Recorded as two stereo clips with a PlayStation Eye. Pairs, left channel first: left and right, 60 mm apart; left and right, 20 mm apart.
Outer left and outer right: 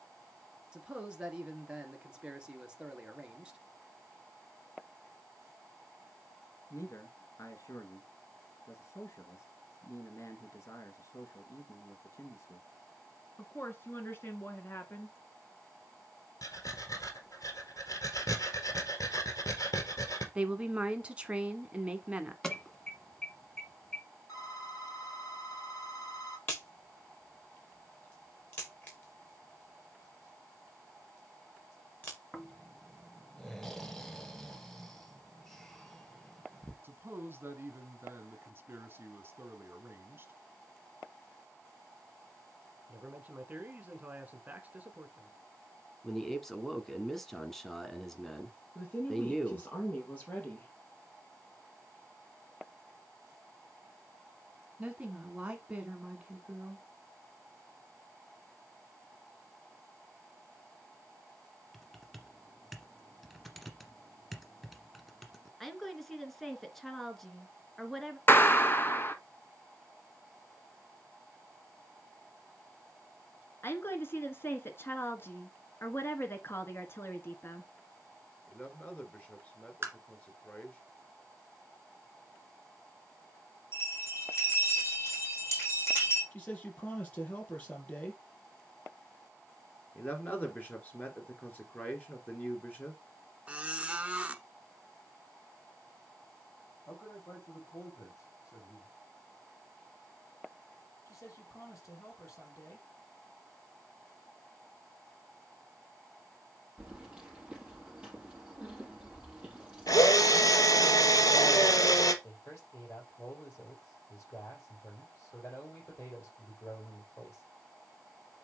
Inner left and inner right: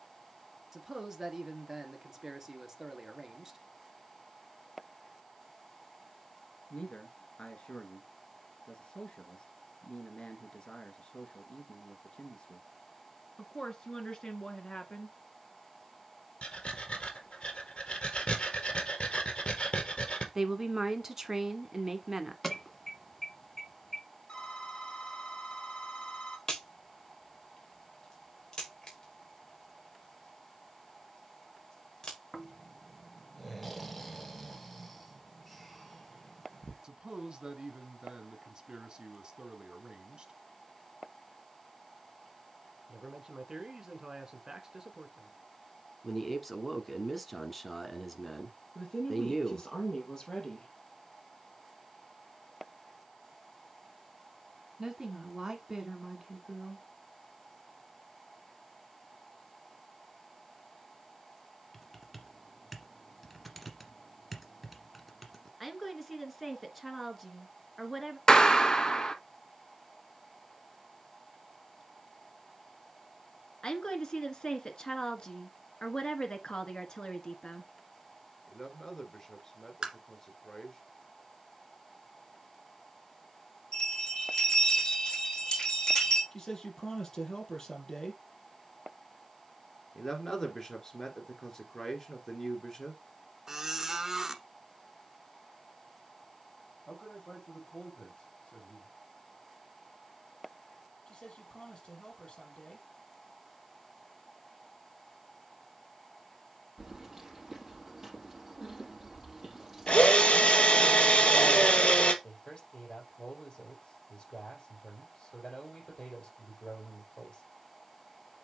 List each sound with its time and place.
0.7 s a man speaking: 15° right (ahead or behind), 1.8 m
6.7 s a man speaking: 50° left (ahead or behind), 1.6 m
13.4 s a woman speaking: 40° left (ahead or behind), 2.0 m
16.4 s breathing: 65° left (ahead or behind), 1.8 m
20.4 s a woman speaking: 20° right (ahead or behind), 1.1 m
22.4 s an alarm: 5° left (ahead or behind), 1.9 m
24.3 s a phone ringing: 70° left (ahead or behind), 2.5 m
26.5 s a crack: 35° left (ahead or behind), 2.5 m
32.3 s snoring: 5° left (ahead or behind), 1.1 m
36.8 s a man speaking: 40° right (ahead or behind), 1.4 m
42.9 s a man speaking: 25° right (ahead or behind), 1.1 m
46.0 s a man speaking: 5° left (ahead or behind), 1.2 m
48.8 s a woman speaking: 30° left (ahead or behind), 4.5 m
54.8 s a woman speaking: 20° right (ahead or behind), 1.2 m
61.7 s typing on a keyboard: 5° left (ahead or behind), 1.7 m
65.6 s a woman speaking: centre (ahead or behind), 1.8 m
68.3 s a clap: 35° left (ahead or behind), 1.1 m
73.6 s a woman speaking: 40° left (ahead or behind), 1.5 m
78.5 s a man speaking: 25° left (ahead or behind), 1.9 m
79.8 s tapping: 40° right (ahead or behind), 2.5 m
83.7 s a bell: 45° left (ahead or behind), 4 m
86.3 s a man speaking: 25° left (ahead or behind), 4 m
90.0 s a man speaking: 30° left (ahead or behind), 1.7 m
93.5 s a squeak: 20° right (ahead or behind), 0.9 m
96.9 s a man speaking: 50° left (ahead or behind), 4 m
101.1 s a man speaking: 50° left (ahead or behind), 5 m
106.8 s keys jangling: 20° right (ahead or behind), 3 m
109.9 s a drill: 70° left (ahead or behind), 1.4 m
112.2 s a man speaking: 40° left (ahead or behind), 4.5 m